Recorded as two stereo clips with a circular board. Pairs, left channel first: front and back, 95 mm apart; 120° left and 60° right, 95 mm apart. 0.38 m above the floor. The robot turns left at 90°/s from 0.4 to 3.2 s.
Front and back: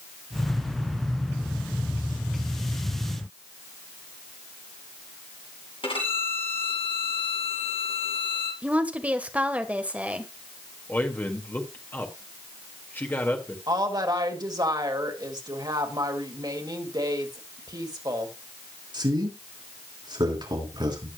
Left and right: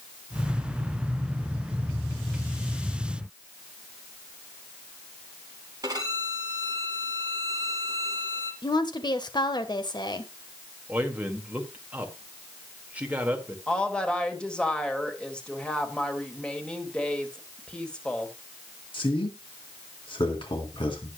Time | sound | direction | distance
5.8 | a violin | 15° right | 2.5 m
8.6 | a woman speaking | 110° left | 1.4 m
10.9 | a man speaking | 20° right | 1.5 m
13.7 | a woman speaking | 165° right | 1.9 m
18.9 | a man speaking | 145° left | 4 m